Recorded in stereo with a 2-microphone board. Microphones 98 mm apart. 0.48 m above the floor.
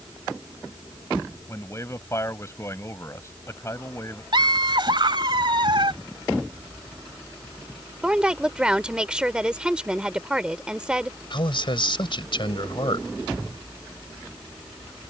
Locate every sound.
1.5 s a man speaking: 30° left (ahead or behind)
4.3 s laughter: 55° right (ahead or behind)
8.0 s a woman speaking: 10° right (ahead or behind)
11.3 s a man speaking: 60° left (ahead or behind)